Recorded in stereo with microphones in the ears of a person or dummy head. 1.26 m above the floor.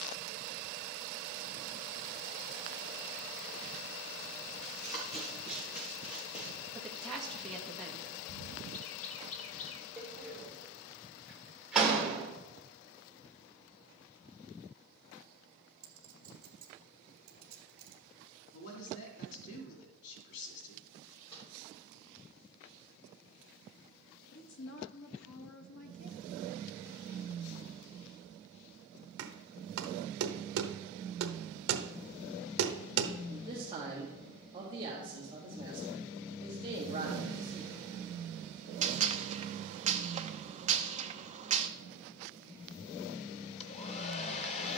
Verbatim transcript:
But the catastrophe at the bank. What does that got to do with it? She persisted. It's not in the power of my gift. This time, of the absence of his master, his Dane rather to see.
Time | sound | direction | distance
4.6 | running footsteps | 50° left (ahead or behind) | 4 m
6.7 | a woman speaking | 5° left (ahead or behind) | 2 m
8.3 | a bird | 70° left (ahead or behind) | 0.9 m
10.0 | a door slam | 5° right (ahead or behind) | 2.5 m
15.8 | a clink | 45° right (ahead or behind) | 2.5 m
18.5 | a man speaking | 65° left (ahead or behind) | 3 m
21.3 | a microwave | 25° left (ahead or behind) | 3 m
24.3 | a woman speaking | 75° left (ahead or behind) | 1.3 m
29.2 | knocking | 75° right (ahead or behind) | 1.1 m
33.3 | a man speaking | 20° right (ahead or behind) | 1.8 m
38.8 | a gunshot | 35° right (ahead or behind) | 0.7 m
43.6 | a hair dryer | 30° left (ahead or behind) | 0.6 m